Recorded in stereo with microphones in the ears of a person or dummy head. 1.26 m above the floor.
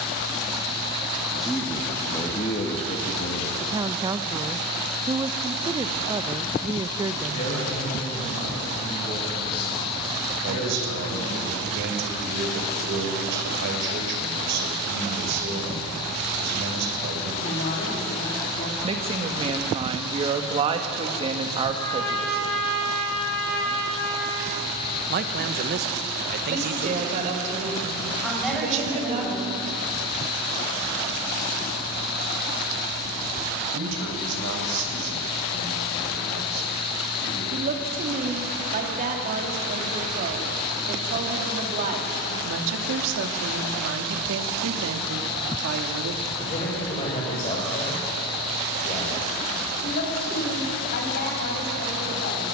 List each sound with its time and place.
1.3 s a man speaking: centre (ahead or behind), 2.0 m; by 3.5 s 55° left (ahead or behind), 2.5 m
3.6 s a woman speaking: 15° right (ahead or behind), 0.8 m
7.3 s a man speaking: 45° left (ahead or behind), 8.5 m
10.4 s a man speaking: 65° right (ahead or behind), 5 m
17.4 s a woman speaking: 45° left (ahead or behind), 3 m
18.8 s a woman speaking: 30° right (ahead or behind), 2 m
21.7 s a trumpet: 20° left (ahead or behind), 8.5 m
25.1 s a man speaking: 50° right (ahead or behind), 1.5 m
26.5 s a woman speaking: 45° right (ahead or behind), 5.5 m
28.2 s a woman speaking: 5° left (ahead or behind), 8 m
33.7 s a man speaking: 70° right (ahead or behind), 8 m
37.5 s a woman speaking: 45° right (ahead or behind), 3.5 m
42.4 s a woman speaking: 80° right, 2.0 m
46.4 s a man speaking: 30° left (ahead or behind), 5.5 m
49.8 s a woman speaking: 55° left (ahead or behind), 6.5 m